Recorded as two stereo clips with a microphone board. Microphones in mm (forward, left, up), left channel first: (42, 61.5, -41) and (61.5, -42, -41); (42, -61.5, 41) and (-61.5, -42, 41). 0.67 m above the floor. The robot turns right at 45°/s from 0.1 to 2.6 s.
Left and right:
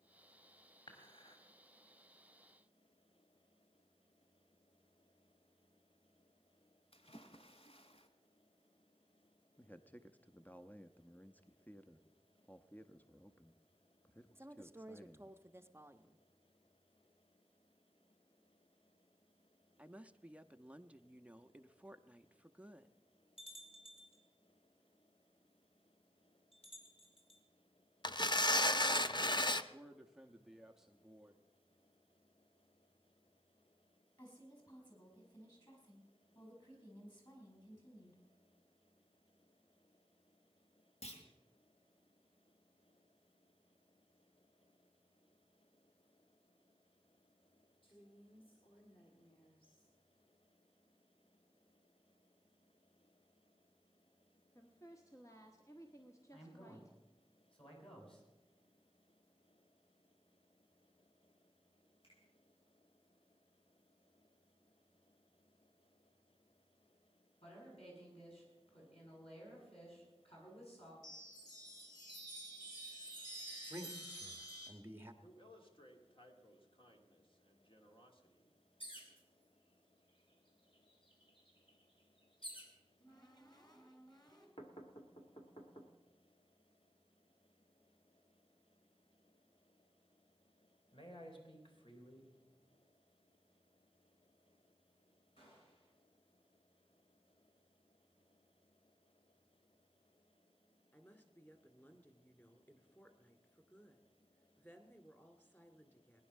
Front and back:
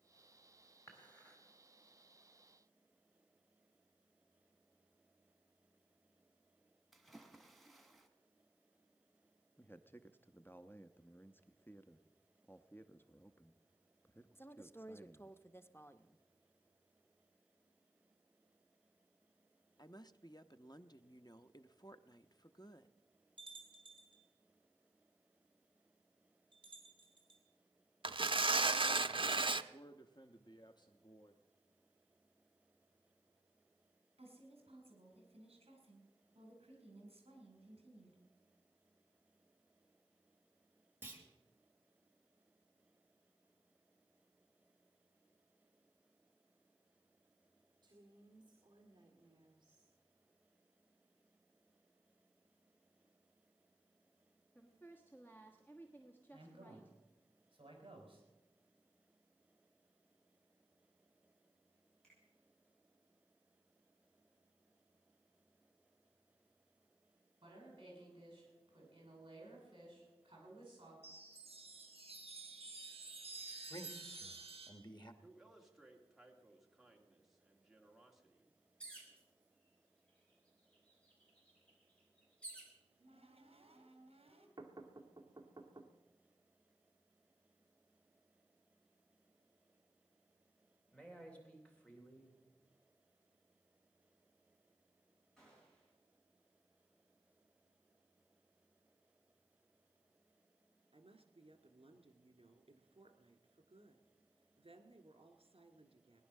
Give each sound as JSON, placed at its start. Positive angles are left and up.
{"t": 0.9, "sound": "dishes clattering", "azimuth_deg": 55, "distance_m": 2.5}
{"t": 6.9, "sound": "a splash", "azimuth_deg": 80, "distance_m": 1.3}
{"t": 9.6, "sound": "a man speaking", "azimuth_deg": 40, "distance_m": 0.6}
{"t": 14.3, "sound": "a woman speaking", "azimuth_deg": -50, "distance_m": 0.6}
{"t": 19.8, "sound": "a woman speaking", "azimuth_deg": -10, "distance_m": 0.6}
{"t": 23.4, "sound": "a bell", "azimuth_deg": 125, "distance_m": 3.5}
{"t": 28.0, "sound": "tearing paper", "azimuth_deg": 140, "distance_m": 0.5}
{"t": 29.7, "sound": "a man speaking", "azimuth_deg": 5, "distance_m": 0.7}
{"t": 34.2, "sound": "a woman speaking", "azimuth_deg": 150, "distance_m": 4.5}
{"t": 41.0, "sound": "a clunk", "azimuth_deg": 100, "distance_m": 2.0}
{"t": 47.8, "sound": "a woman speaking", "azimuth_deg": 130, "distance_m": 1.9}
{"t": 54.5, "sound": "a woman speaking", "azimuth_deg": 50, "distance_m": 1.3}
{"t": 56.3, "sound": "a man speaking", "azimuth_deg": 135, "distance_m": 5.0}
{"t": 62.0, "sound": "a finger snap", "azimuth_deg": 70, "distance_m": 6.5}
{"t": 67.4, "sound": "a woman speaking", "azimuth_deg": 125, "distance_m": 7.5}
{"t": 71.0, "sound": "a chime", "azimuth_deg": 155, "distance_m": 3.5}
{"t": 73.7, "sound": "a man speaking", "azimuth_deg": -20, "distance_m": 1.5}
{"t": 75.2, "sound": "a man speaking", "azimuth_deg": 80, "distance_m": 2.0}
{"t": 78.8, "sound": "a bird", "azimuth_deg": 70, "distance_m": 3.5}
{"t": 82.8, "sound": "a cupboard door", "azimuth_deg": 150, "distance_m": 2.0}
{"t": 84.6, "sound": "knocking", "azimuth_deg": 120, "distance_m": 1.7}
{"t": 90.9, "sound": "a man speaking", "azimuth_deg": 70, "distance_m": 3.0}
{"t": 95.4, "sound": "a gunshot", "azimuth_deg": 70, "distance_m": 5.0}
{"t": 100.9, "sound": "a woman speaking", "azimuth_deg": 170, "distance_m": 1.8}